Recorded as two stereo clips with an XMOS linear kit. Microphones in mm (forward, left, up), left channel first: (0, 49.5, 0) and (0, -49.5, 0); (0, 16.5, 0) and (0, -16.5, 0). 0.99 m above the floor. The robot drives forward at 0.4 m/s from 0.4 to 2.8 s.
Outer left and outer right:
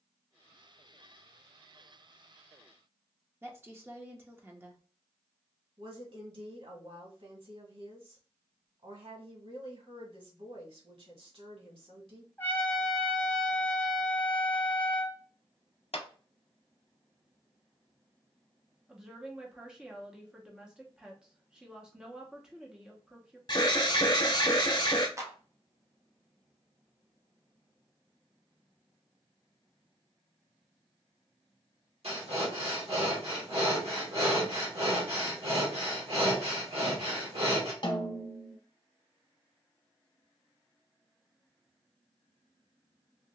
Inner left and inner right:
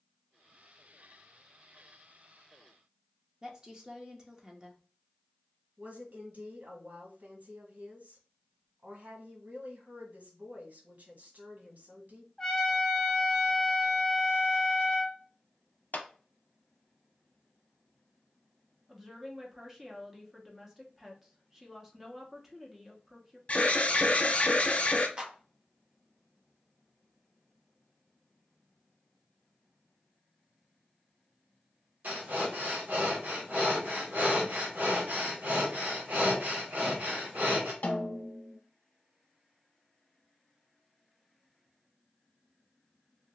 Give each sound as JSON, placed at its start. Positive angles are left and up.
{"t": 3.4, "sound": "a woman speaking", "side_deg": -20, "distance_m": 0.8}
{"t": 5.8, "sound": "a woman speaking", "side_deg": -70, "distance_m": 1.7}
{"t": 12.4, "sound": "a trumpet", "side_deg": 20, "distance_m": 0.8}
{"t": 15.9, "sound": "a clap", "side_deg": 70, "distance_m": 0.7}
{"t": 18.9, "sound": "a woman speaking", "side_deg": -10, "distance_m": 0.9}
{"t": 23.5, "sound": "an alarm", "side_deg": 45, "distance_m": 0.7}
{"t": 25.2, "sound": "a clap", "side_deg": -30, "distance_m": 0.7}
{"t": 32.0, "sound": "breathing", "side_deg": -75, "distance_m": 1.6}
{"t": 37.8, "sound": "a snare drum", "side_deg": 50, "distance_m": 0.9}